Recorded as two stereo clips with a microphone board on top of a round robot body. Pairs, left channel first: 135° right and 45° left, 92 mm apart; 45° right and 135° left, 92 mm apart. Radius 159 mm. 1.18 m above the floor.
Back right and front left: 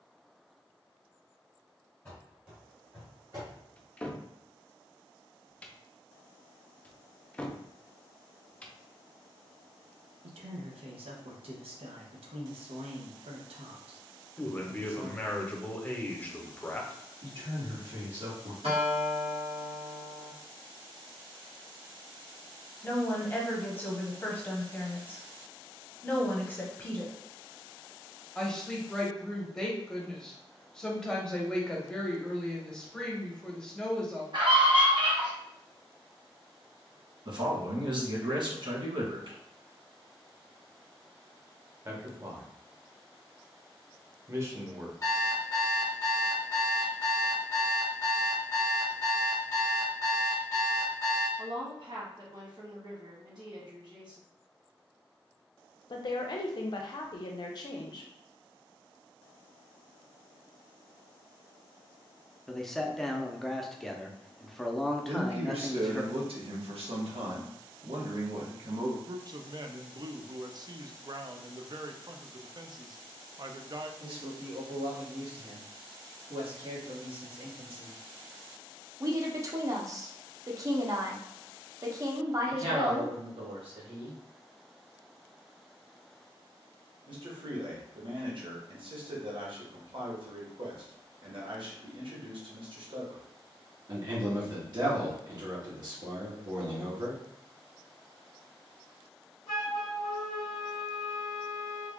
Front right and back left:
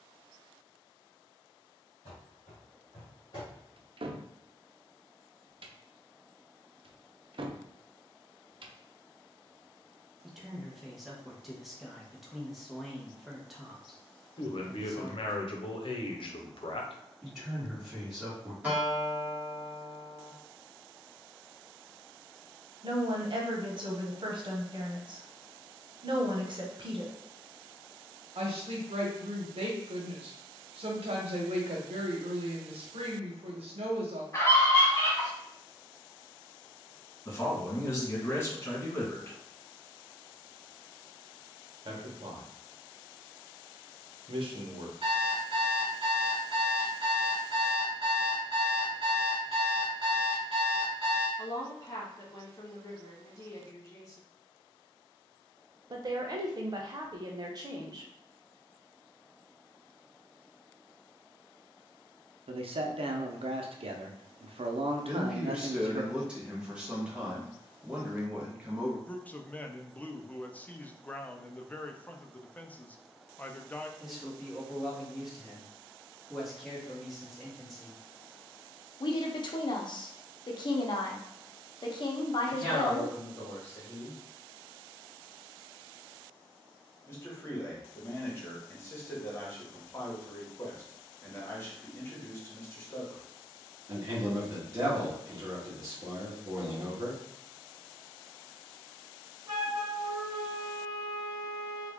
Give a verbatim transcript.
You turn her face upward to the sky between the swaying fir tops. Will then be of a marriageable age, little brat. You turn her face upward. No one ever gets over the first unfairness. No one except Peter. I sleep right through, thank goodness. Sometimes I wake up very early in the spring before the snow is off. The following is the address which I delivered. Chapter five. Mission work. Along the path that went from the river, Medea drew Jason. But they are anything but happy in their change. So they sat down on the grass together, and for a long time then Peter nothing stood and looked at him for some time, wondering what had come over. Groups of men in blue who had seized ground in the very front of the defenses either died. This would be overwhelming news to him, who has cared for me since infancy. We did it between us, the king and I. The king, by his will... I cannot open the doors, said he. Mister Freeley, the manager, insisted that I should comply with the request, and that I should be introduced to Mister Studley. An emblem of the devil, interrupted the squire, boiling over.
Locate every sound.
2.0 s running footsteps: 65° right, 1.4 m; by 3.6 s 5° left, 1.4 m
3.8 s a cupboard door: 150° left, 0.6 m
10.2 s a man speaking: 45° left, 0.8 m
14.4 s a man speaking: 65° right, 0.9 m
17.2 s a man speaking: 45° left, 2.0 m
18.6 s a guitar: 60° left, 1.5 m
22.8 s a woman speaking: 155° left, 1.2 m
28.4 s a woman speaking: 145° left, 1.0 m
34.3 s a scream: 15° left, 1.7 m
37.2 s a man speaking: 15° left, 1.9 m
41.9 s a man speaking: 105° left, 1.0 m
45.0 s an alarm clock: 170° left, 1.1 m
51.4 s a woman speaking: 15° left, 1.6 m
55.9 s a woman speaking: straight behind, 0.5 m
62.5 s a man speaking: 140° left, 0.7 m
65.0 s a man speaking: 55° left, 1.2 m
69.1 s a man speaking: 25° left, 0.7 m
74.0 s a man speaking: 45° left, 1.6 m
79.0 s a woman speaking: 10° right, 0.8 m
82.5 s a man speaking: 20° left, 1.5 m
87.1 s a man speaking: 20° left, 1.4 m
93.9 s a man speaking: 80° left, 1.2 m
99.5 s a flute: 175° left, 0.8 m